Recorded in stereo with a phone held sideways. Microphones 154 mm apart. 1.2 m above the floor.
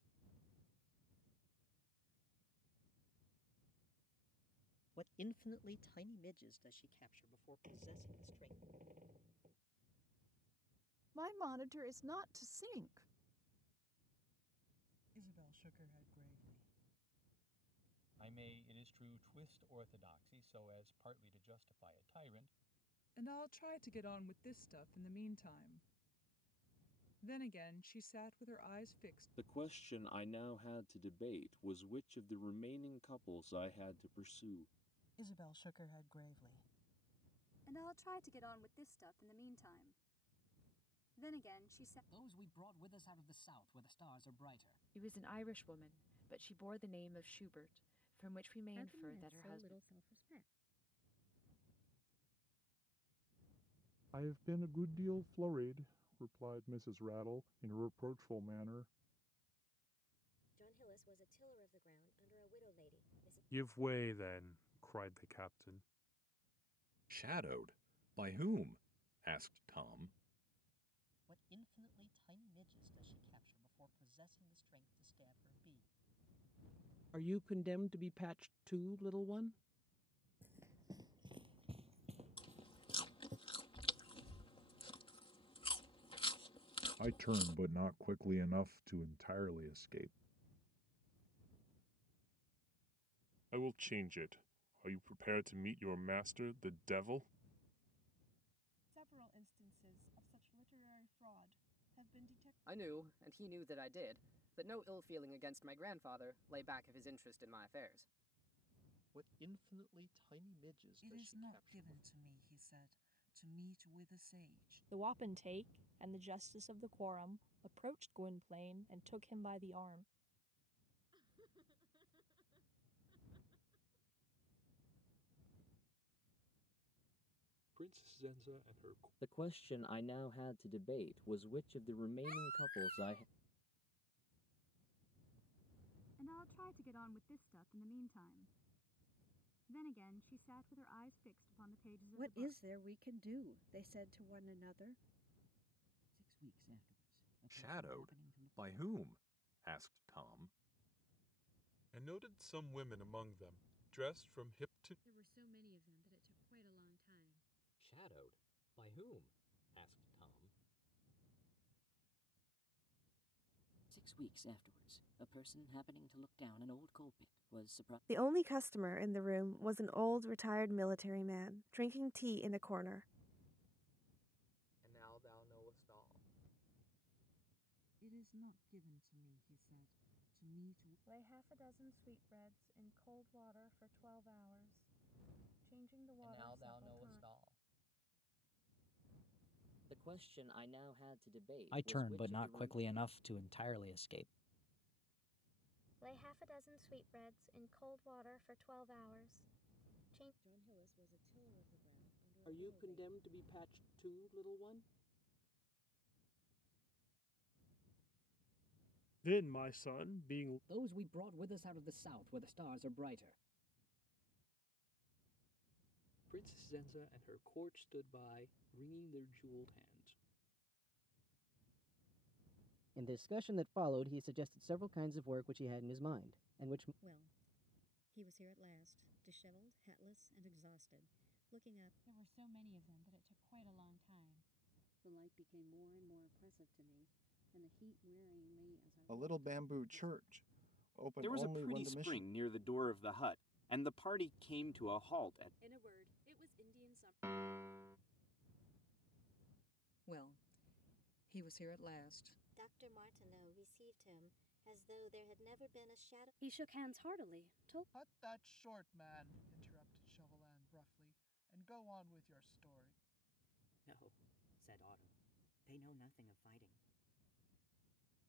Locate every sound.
5.0 s a man speaking: 45° left (ahead or behind); by 8.6 s 50° left (ahead or behind)
7.6 s a squeak: 65° right (ahead or behind)
11.2 s a woman speaking: 20° right (ahead or behind)
15.2 s a woman speaking: 70° right (ahead or behind)
18.2 s a man speaking: 45° right (ahead or behind)
23.2 s a woman speaking: 70° left (ahead or behind)
29.4 s a man speaking: 45° left (ahead or behind)
35.2 s a woman speaking: 30° left (ahead or behind)
37.7 s a woman speaking: 20° left (ahead or behind)
42.1 s a man speaking: 30° left (ahead or behind)
45.0 s a woman speaking: 10° left (ahead or behind)
48.8 s a woman speaking: 10° right (ahead or behind)
54.1 s a man speaking: 25° right (ahead or behind)
60.6 s a woman speaking: 65° left (ahead or behind)
63.5 s a man speaking: 20° left (ahead or behind)
67.1 s a man speaking: 70° right (ahead or behind)
71.3 s a man speaking: 35° right (ahead or behind)
77.1 s a woman speaking: 5° right (ahead or behind)
80.4 s running footsteps: 15° right (ahead or behind); by 83.4 s 55° right (ahead or behind)
82.4 s chewing: 35° left (ahead or behind)
87.0 s a man speaking: 85° right
93.5 s a man speaking: 60° right (ahead or behind)
98.9 s a woman speaking: 45° right (ahead or behind)
102.7 s a man speaking: 20° right (ahead or behind)
109.1 s a man speaking: 30° right (ahead or behind)
111.0 s a woman speaking: 80° right
114.9 s a woman speaking: 50° right (ahead or behind)
121.1 s laughter: 30° right (ahead or behind)
127.8 s a man speaking: 50° right (ahead or behind)
129.2 s a man speaking: 40° left (ahead or behind)
132.2 s a baby crying: 65° right (ahead or behind)
136.2 s a woman speaking: 10° left (ahead or behind)
142.2 s a woman speaking: 85° right
146.1 s a man speaking: 75° right (ahead or behind)
147.5 s a man speaking: 20° right (ahead or behind)
151.9 s a man speaking: 5° right (ahead or behind)
155.1 s a woman speaking: 80° right
157.8 s a man speaking: 40° left (ahead or behind)
163.9 s a man speaking: 35° left (ahead or behind)
168.1 s a woman speaking: 15° right (ahead or behind)
174.8 s a man speaking: 20° left (ahead or behind)
178.0 s a woman speaking: 85° right
181.1 s a woman speaking: 15° right (ahead or behind)
186.2 s a man speaking: 35° right (ahead or behind)
189.9 s a man speaking: 40° right (ahead or behind)
191.7 s a man speaking: 40° left (ahead or behind)
196.0 s a woman speaking: 5° right (ahead or behind)
200.4 s a woman speaking: 40° right (ahead or behind)
202.4 s a woman speaking: 35° left (ahead or behind)
209.2 s a man speaking: 65° left (ahead or behind)
210.7 s a man speaking: 65° right (ahead or behind)
216.3 s a man speaking: 65° left (ahead or behind)
223.0 s a man speaking: 35° right (ahead or behind)
227.0 s a woman speaking: 50° right (ahead or behind)
232.1 s a woman speaking: 40° right (ahead or behind)
235.0 s a woman speaking: 65° right (ahead or behind)
239.1 s a man speaking: 55° right (ahead or behind)
241.2 s a man speaking: 40° left (ahead or behind)
245.6 s a woman speaking: 80° right
247.2 s a piano: 15° right (ahead or behind)
250.1 s a woman speaking: 75° left (ahead or behind)
252.6 s a woman speaking: 50° right (ahead or behind)
256.4 s a woman speaking: 65° right (ahead or behind)
257.9 s a woman speaking: 5° left (ahead or behind)
263.9 s a man speaking: 75° left (ahead or behind)